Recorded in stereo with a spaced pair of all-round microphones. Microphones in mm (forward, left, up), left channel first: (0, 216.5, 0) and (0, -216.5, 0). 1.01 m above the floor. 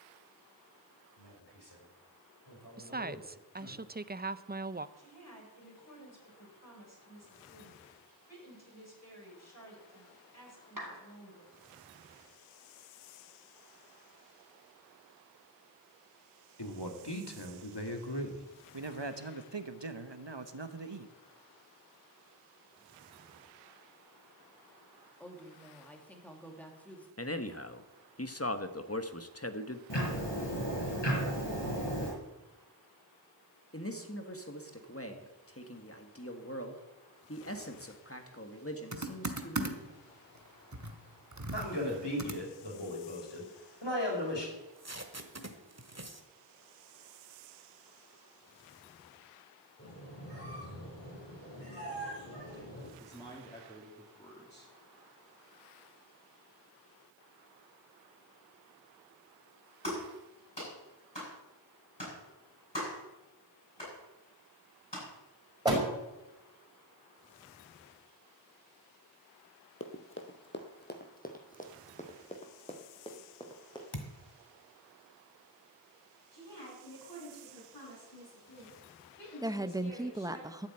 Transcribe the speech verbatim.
Besides, I shall take a half-mile walk. She had, in accordance with her promise to Missus Reed, written to Miss Berry of Charlottetown, asking for a loan. In what detail did they agree? We never had time to think of dinner, and now it's nothing to eat. Oh, you know, I think I'll go back through. And anyhow, he saw that the horse was tethered to... In this universalistic way of taking the ideal world, the essence of practical religion seems to be... I'm gonna beat you, the bully boasted, and I have no mission. His mind echoed with words. There had been people at the home.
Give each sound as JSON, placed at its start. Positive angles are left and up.
{"t": 1.2, "sound": "a man speaking", "side_deg": 65, "distance_m": 5.5}
{"t": 2.8, "sound": "a woman speaking", "side_deg": -25, "distance_m": 0.5}
{"t": 5.0, "sound": "a woman speaking", "side_deg": 35, "distance_m": 5.5}
{"t": 10.8, "sound": "a clap", "side_deg": -50, "distance_m": 3.0}
{"t": 16.6, "sound": "a man speaking", "side_deg": 70, "distance_m": 2.0}
{"t": 18.7, "sound": "a man speaking", "side_deg": -75, "distance_m": 1.1}
{"t": 25.2, "sound": "a woman speaking", "side_deg": 5, "distance_m": 2.5}
{"t": 27.2, "sound": "a man speaking", "side_deg": 35, "distance_m": 1.0}
{"t": 29.9, "sound": "ticking", "side_deg": 75, "distance_m": 5.5}
{"t": 33.7, "sound": "a man speaking", "side_deg": 30, "distance_m": 1.8}
{"t": 38.9, "sound": "typing on a keyboard", "side_deg": -40, "distance_m": 1.1}
{"t": 41.5, "sound": "a man speaking", "side_deg": 80, "distance_m": 4.5}
{"t": 44.6, "sound": "tape being pulled", "side_deg": -35, "distance_m": 1.3}
{"t": 49.8, "sound": "a squeak", "side_deg": 35, "distance_m": 8.0}
{"t": 53.0, "sound": "a man speaking", "side_deg": 10, "distance_m": 3.0}
{"t": 59.8, "sound": "a clap", "side_deg": 75, "distance_m": 8.5}
{"t": 65.7, "sound": "a door slam", "side_deg": -10, "distance_m": 5.0}
{"t": 69.8, "sound": "running footsteps", "side_deg": 30, "distance_m": 1.3}
{"t": 73.9, "sound": "a thud", "side_deg": 65, "distance_m": 1.9}
{"t": 76.3, "sound": "a woman speaking", "side_deg": 65, "distance_m": 7.5}
{"t": 79.4, "sound": "a woman speaking", "side_deg": -10, "distance_m": 0.7}